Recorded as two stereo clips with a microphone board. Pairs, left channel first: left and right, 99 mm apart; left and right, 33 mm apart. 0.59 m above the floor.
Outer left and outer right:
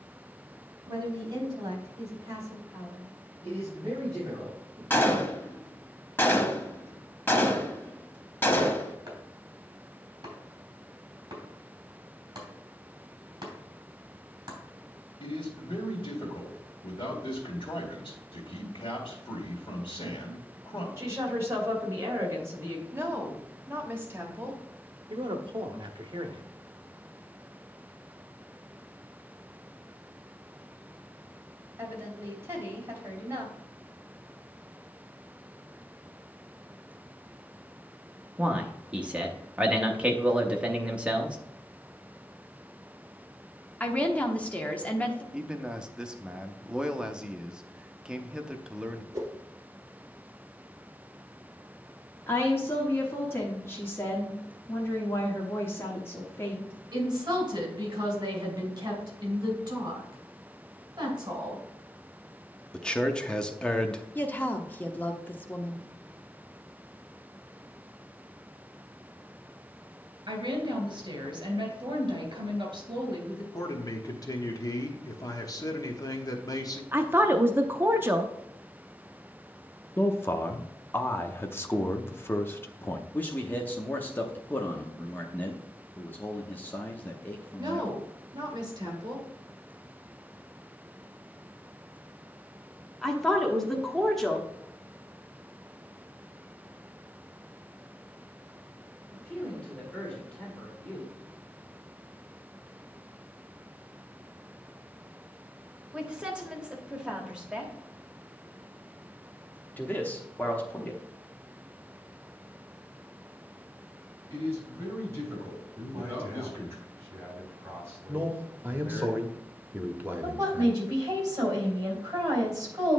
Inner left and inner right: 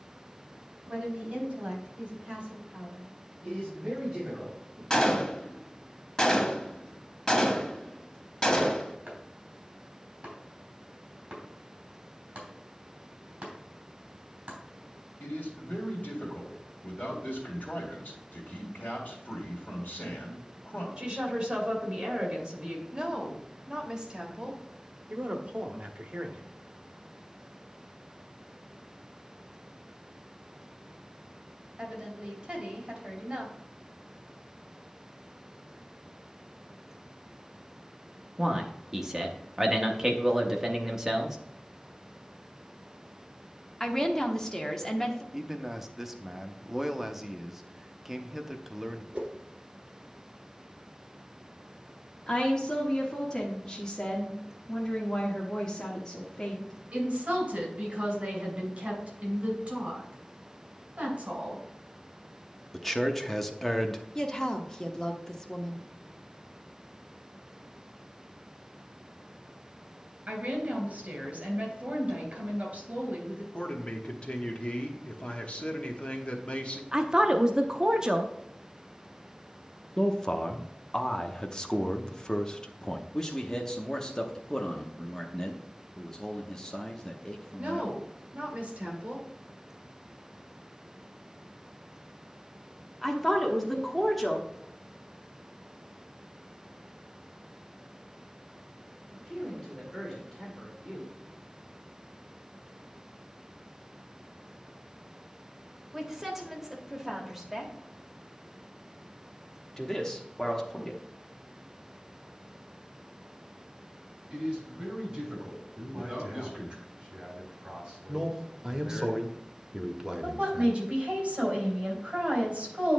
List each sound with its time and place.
0.9 s a woman speaking: 45° right (ahead or behind), 3.5 m; by 3.1 s 20° right (ahead or behind), 2 m
3.4 s a man speaking: 35° right (ahead or behind), 4 m
4.9 s a gunshot: 20° left (ahead or behind), 0.7 m
9.1 s chopping: 45° right (ahead or behind), 2.5 m
15.2 s a man speaking: 65° left (ahead or behind), 1.9 m
21.0 s a woman speaking: 30° right (ahead or behind), 2 m
22.9 s a woman speaking: 20° right (ahead or behind), 1.2 m
25.1 s a man speaking: 50° right (ahead or behind), 0.9 m
31.8 s a woman speaking: 25° right (ahead or behind), 2.5 m
38.4 s a man speaking: 10° right (ahead or behind), 0.9 m
43.8 s a woman speaking: 15° left (ahead or behind), 0.9 m
45.3 s a man speaking: 10° right (ahead or behind), 0.6 m
49.1 s a whoosh: 35° right (ahead or behind), 1.7 m
52.3 s a woman speaking: 25° left (ahead or behind), 1.3 m
56.9 s a woman speaking: 45° right (ahead or behind), 3 m
62.7 s a man speaking: 10° left (ahead or behind), 0.6 m
64.2 s a woman speaking: 20° left (ahead or behind), 0.8 m
70.3 s a woman speaking: 50° right (ahead or behind), 2.5 m
73.5 s a man speaking: 40° left (ahead or behind), 1.0 m
76.9 s a woman speaking: 20° right (ahead or behind), 0.6 m
80.0 s a man speaking: 25° left (ahead or behind), 0.6 m
83.1 s a man speaking: 20° left (ahead or behind), 0.7 m
87.6 s a woman speaking: 50° right (ahead or behind), 2.5 m
93.0 s a woman speaking: 5° left (ahead or behind), 1.1 m
99.1 s a man speaking: 10° left (ahead or behind), 2.5 m
105.9 s a woman speaking: 10° right (ahead or behind), 1.3 m
109.8 s a man speaking: 20° left (ahead or behind), 1.1 m
114.3 s a man speaking: 30° right (ahead or behind), 2.5 m
115.8 s a man speaking: 20° right (ahead or behind), 3.5 m
118.1 s a man speaking: 20° right (ahead or behind), 1.0 m
120.2 s a woman speaking: 35° right (ahead or behind), 3 m